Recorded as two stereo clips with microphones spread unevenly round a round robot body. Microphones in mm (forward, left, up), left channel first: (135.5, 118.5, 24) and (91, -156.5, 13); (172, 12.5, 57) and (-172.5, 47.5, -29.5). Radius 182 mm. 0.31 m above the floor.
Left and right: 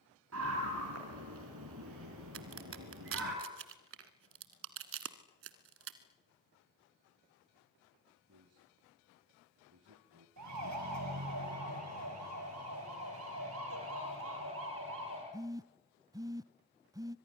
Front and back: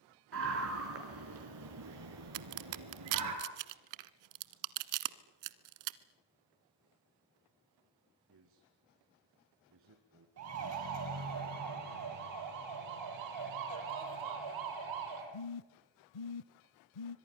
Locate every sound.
0.3 s a scream: 140° right, 4 m; by 3.3 s 150° right, 5 m
2.3 s a crack: 150° right, 1.1 m
8.3 s a man speaking: 140° right, 3 m
10.4 s a siren: 140° right, 6.5 m; by 15.2 s 160° right, 7.5 m
15.3 s a phone buzzing: 20° right, 0.6 m